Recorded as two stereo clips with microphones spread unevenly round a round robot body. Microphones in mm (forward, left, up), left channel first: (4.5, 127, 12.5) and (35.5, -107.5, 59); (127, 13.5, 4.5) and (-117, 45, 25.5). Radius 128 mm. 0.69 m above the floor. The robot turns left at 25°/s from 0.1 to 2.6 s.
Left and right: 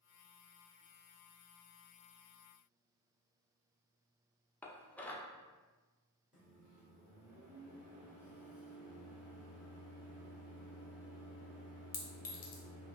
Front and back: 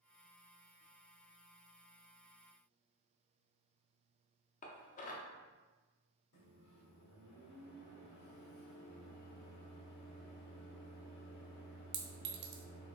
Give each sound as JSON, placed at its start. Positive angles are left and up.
{"t": 4.6, "sound": "dishes clattering", "azimuth_deg": 30, "distance_m": 0.5}
{"t": 6.3, "sound": "a microwave", "azimuth_deg": 5, "distance_m": 1.4}
{"t": 11.9, "sound": "a clink", "azimuth_deg": 155, "distance_m": 0.7}